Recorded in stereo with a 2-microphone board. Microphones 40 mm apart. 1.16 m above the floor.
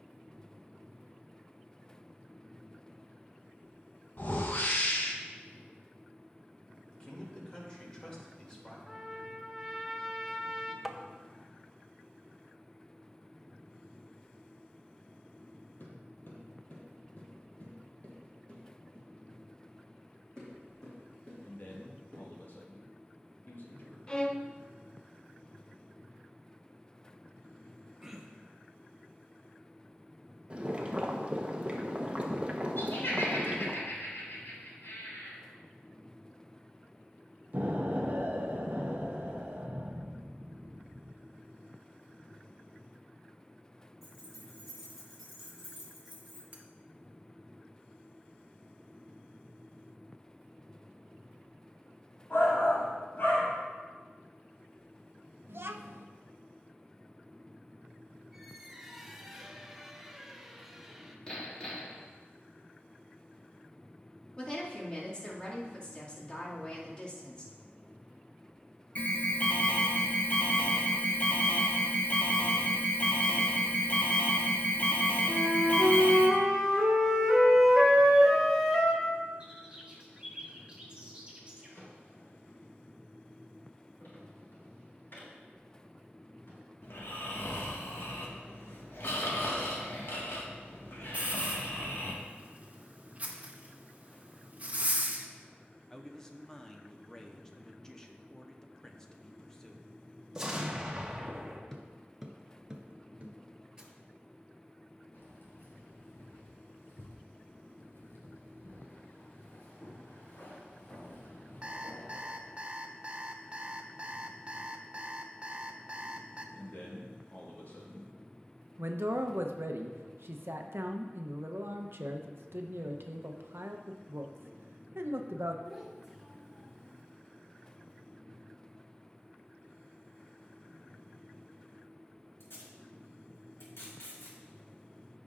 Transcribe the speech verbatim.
King of the country trusted these five. And then, all of a sudden, he was injured. Within a few minutes, their running footsteps had died away in the distance. Out of his mind with rage, the magician ordered the prince to be pursued. And then, all of a sudden... When Dora was ready, she sat down in the little armchair that stood near a table piled with books and looked about.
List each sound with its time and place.
4.2 s a whoosh: 50° left (ahead or behind), 0.9 m
6.9 s a man speaking: 20° left (ahead or behind), 2 m
8.9 s a trumpet: centre (ahead or behind), 0.9 m
10.8 s tapping: 5° right (ahead or behind), 0.5 m
15.8 s footsteps: 60° left (ahead or behind), 2 m; by 22.3 s 10° left (ahead or behind), 6 m
21.4 s a man speaking: 50° left (ahead or behind), 1.5 m
24.1 s a violin: 20° left (ahead or behind), 0.5 m
28.0 s throat clearing: 15° right (ahead or behind), 0.9 m
30.5 s boiling: 30° right (ahead or behind), 0.8 m
32.8 s laughter: 85° left, 3.5 m
37.5 s an explosion: 45° right (ahead or behind), 0.8 m
44.0 s keys jangling: 5° left (ahead or behind), 3 m
46.5 s cutlery clinking: 40° right (ahead or behind), 0.9 m
52.3 s a shout: 55° left (ahead or behind), 2.5 m
55.5 s a child speaking: 70° right (ahead or behind), 0.6 m
58.3 s a squeak: 5° right (ahead or behind), 0.7 m
61.3 s hammering: 20° left (ahead or behind), 1.6 m
64.4 s a woman speaking: 25° left (ahead or behind), 2 m
69.0 s an alarm: 40° left (ahead or behind), 1.1 m
75.3 s a flute: 10° right (ahead or behind), 2 m
79.4 s a bird: 25° right (ahead or behind), 2 m
81.6 s a drawer: 60° left (ahead or behind), 3.5 m
86.8 s snoring: 75° left (ahead or behind), 1.5 m
91.1 s a hiss: 40° right (ahead or behind), 0.9 m
95.9 s a man speaking: 15° left (ahead or behind), 0.8 m
100.3 s an explosion: 15° right (ahead or behind), 1.1 m
101.7 s footsteps: 15° left (ahead or behind), 1.1 m; by 103.3 s 35° right (ahead or behind), 1.3 m
103.8 s footsteps: 15° right (ahead or behind), 1.3 m
105.1 s keys jangling: 65° left (ahead or behind), 2.5 m
111.6 s an alarm clock: 30° right (ahead or behind), 0.6 m
116.5 s a man speaking: 45° left (ahead or behind), 1.3 m
118.8 s a man speaking: 70° right (ahead or behind), 0.7 m
125.7 s a child speaking: centre (ahead or behind), 2.5 m
132.4 s tape being pulled: 85° left, 3 m